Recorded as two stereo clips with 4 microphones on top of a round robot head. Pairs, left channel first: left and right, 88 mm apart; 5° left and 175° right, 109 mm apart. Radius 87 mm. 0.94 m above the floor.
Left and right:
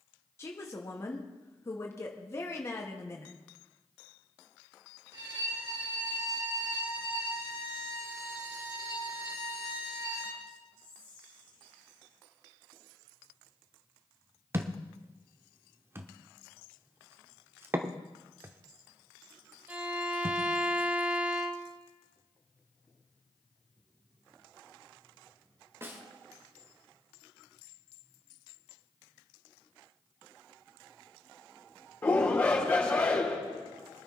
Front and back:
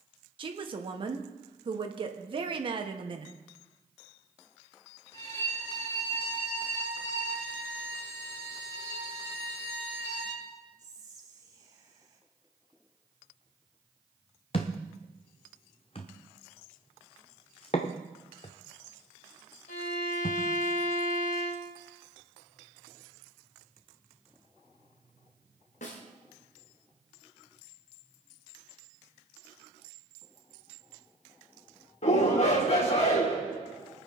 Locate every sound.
0.4 s a woman speaking: 150° left, 1.5 m
5.1 s a violin: 55° right, 3 m
10.8 s whispering: 130° left, 3 m
14.5 s a thud: 40° right, 0.6 m
19.7 s a violin: 20° right, 2.5 m
25.8 s a snare drum: 25° right, 1.6 m
32.0 s a shout: 25° left, 2.5 m